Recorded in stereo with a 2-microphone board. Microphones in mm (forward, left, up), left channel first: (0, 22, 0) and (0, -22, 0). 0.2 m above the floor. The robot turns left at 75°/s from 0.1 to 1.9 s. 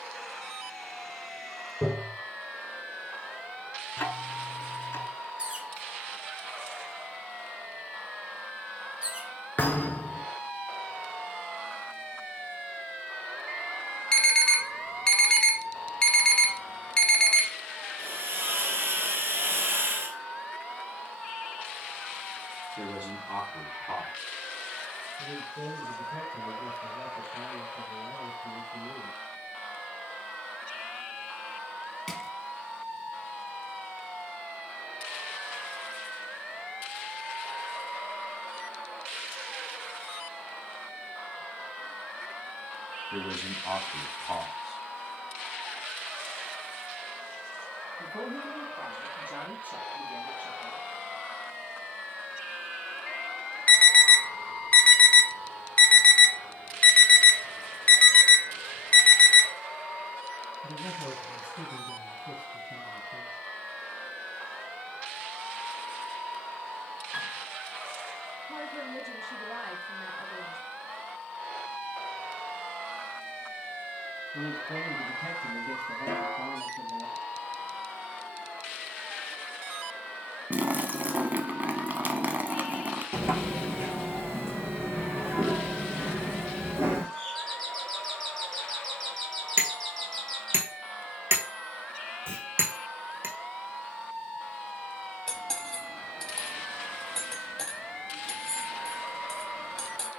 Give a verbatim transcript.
There was an awkward pause. There was an awkward pause. Before he could reply, Johnny Chuck began to chuckle. The network was sitting down and pushed the thing on the face. Part of her religion she derived from that other one. When explaining the detective against the whole performance of that.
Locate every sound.
1.8 s tapping: 25° left (ahead or behind), 2 m; by 2.2 s 30° left (ahead or behind), 2 m
4.0 s ticking: 65° left (ahead or behind), 0.6 m
5.4 s a bird: 30° right (ahead or behind), 0.8 m
9.6 s a thud: 45° left (ahead or behind), 1.2 m
14.1 s an alarm: 20° left (ahead or behind), 0.8 m
18.0 s a hiss: 70° right (ahead or behind), 1.2 m
22.8 s a man speaking: 35° right (ahead or behind), 1.8 m
25.2 s a man speaking: 35° left (ahead or behind), 2.5 m
32.1 s crushing: 5° left (ahead or behind), 0.7 m
43.1 s a man speaking: 10° right (ahead or behind), 1.0 m
48.0 s a man speaking: 45° right (ahead or behind), 1.7 m
53.7 s an alarm: 30° left (ahead or behind), 1.2 m
60.6 s a man speaking: 30° right (ahead or behind), 2 m
67.1 s a piano: 30° right (ahead or behind), 0.9 m
68.5 s a woman speaking: 5° right (ahead or behind), 1.2 m
74.3 s a man speaking: 20° right (ahead or behind), 1.0 m
76.1 s a snare drum: 60° left (ahead or behind), 1.1 m
80.5 s a splash: 45° right (ahead or behind), 0.6 m
83.1 s a sliding door: 75° right (ahead or behind), 1.2 m
87.2 s a doorbell: 5° left (ahead or behind), 1.9 m
89.6 s hammering: 65° right (ahead or behind), 1.1 m
92.3 s a clunk: 65° right (ahead or behind), 2.5 m
95.3 s cutlery clinking: 10° left (ahead or behind), 0.6 m